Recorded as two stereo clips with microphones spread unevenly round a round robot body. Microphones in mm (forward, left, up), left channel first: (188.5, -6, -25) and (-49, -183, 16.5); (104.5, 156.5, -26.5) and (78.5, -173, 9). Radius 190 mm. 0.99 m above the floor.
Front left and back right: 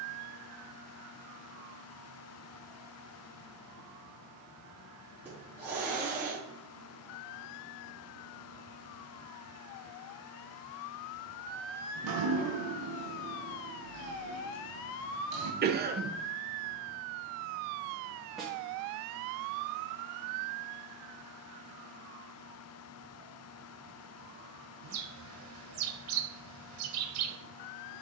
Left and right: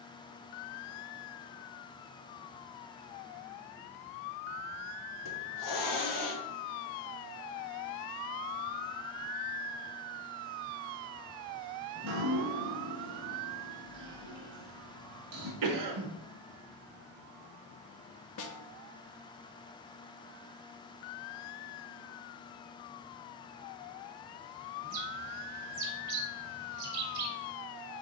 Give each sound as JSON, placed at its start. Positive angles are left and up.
{"t": 5.2, "sound": "a hiss", "azimuth_deg": 130, "distance_m": 1.1}
{"t": 11.9, "sound": "dripping", "azimuth_deg": -150, "distance_m": 1.5}
{"t": 15.6, "sound": "a cough", "azimuth_deg": -85, "distance_m": 1.2}
{"t": 18.4, "sound": "a snare drum", "azimuth_deg": 120, "distance_m": 0.8}
{"t": 24.8, "sound": "a bird", "azimuth_deg": -110, "distance_m": 1.4}